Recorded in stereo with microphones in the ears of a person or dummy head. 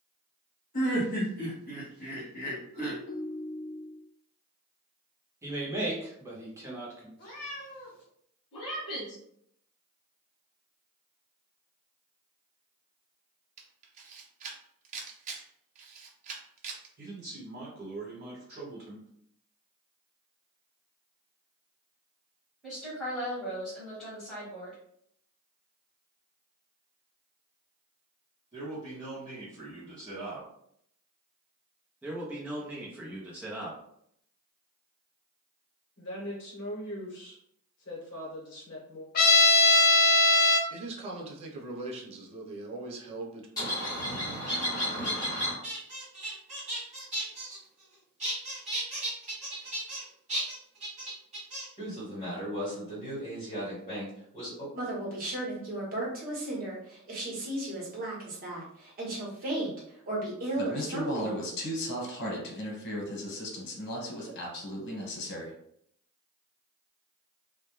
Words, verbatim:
He may make, but he cannot complete. What happened? He didn't see Michael, or he might have troubled him. Mister Carlyle rose and looked on the sideboard. There will be no need for you to sit up. There will be no need for you to sit up. Then it's no use, said Father de Smet. It is common to think of relations as though they are always held between... The truth of the matter was that the new Asiatic Bank was... Mother will be certain you are burnt to a cinder if she sees you as black as that, and she'll faint or be ill but or Mister something. But Mister Waller was too soft-hearted to interfere with his assistants unless it was absolutely necessary.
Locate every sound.
0.7 s laughter: 40° left (ahead or behind), 1.0 m
3.1 s a ringtone: 65° left (ahead or behind), 0.5 m
5.4 s a man speaking: 20° right (ahead or behind), 0.9 m
7.2 s a cat meowing: 45° left (ahead or behind), 0.9 m
8.5 s a woman speaking: 35° left (ahead or behind), 0.8 m
13.6 s a camera shutter: 35° right (ahead or behind), 0.6 m
17.0 s a man speaking: 60° right (ahead or behind), 1.2 m
22.6 s a woman speaking: centre (ahead or behind), 1.2 m
28.5 s a man speaking: 30° right (ahead or behind), 0.9 m
32.0 s a man speaking: 15° right (ahead or behind), 0.6 m
36.0 s a woman speaking: 70° left (ahead or behind), 0.9 m
39.1 s a trumpet: 60° left (ahead or behind), 0.7 m
40.7 s a man speaking: 25° right (ahead or behind), 0.8 m
43.6 s a bird: 15° left (ahead or behind), 1.1 m
45.6 s a squeak: 45° right (ahead or behind), 1.4 m
51.8 s a man speaking: 20° left (ahead or behind), 1.2 m
54.8 s a woman speaking: 45° right (ahead or behind), 1.0 m
60.6 s a man speaking: 65° left (ahead or behind), 1.1 m